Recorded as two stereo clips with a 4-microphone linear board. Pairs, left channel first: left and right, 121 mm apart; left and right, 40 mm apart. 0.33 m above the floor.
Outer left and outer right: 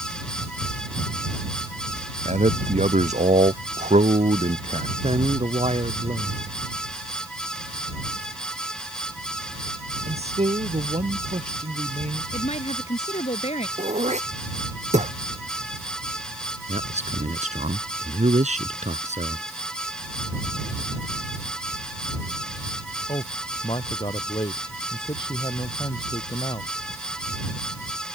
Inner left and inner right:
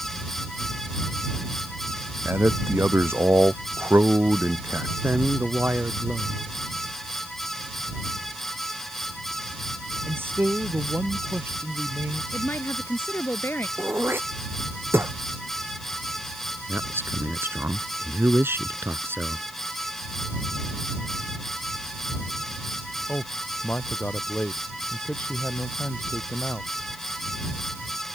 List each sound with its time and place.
2.2 s a man speaking: 75° right (ahead or behind)
5.0 s a man speaking: 60° right (ahead or behind)
10.1 s a man speaking: 60° right (ahead or behind)
12.3 s a woman speaking: 65° left (ahead or behind)
13.8 s throat clearing: 70° right (ahead or behind)
16.7 s a man speaking: 75° right (ahead or behind)
23.1 s a man speaking: 45° left (ahead or behind)